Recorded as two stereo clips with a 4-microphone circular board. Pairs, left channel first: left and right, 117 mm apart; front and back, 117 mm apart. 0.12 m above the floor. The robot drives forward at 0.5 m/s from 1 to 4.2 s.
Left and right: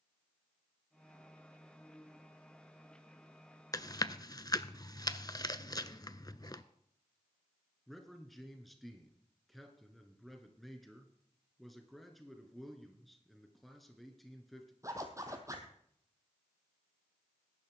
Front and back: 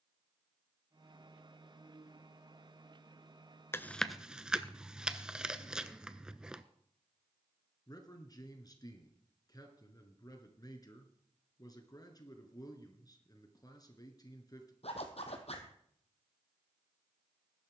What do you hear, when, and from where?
3.7 s chewing: 55° left, 0.5 m; by 6.6 s 100° left, 0.5 m
7.9 s a man speaking: straight ahead, 1.7 m
14.8 s a zipper: 30° right, 1.4 m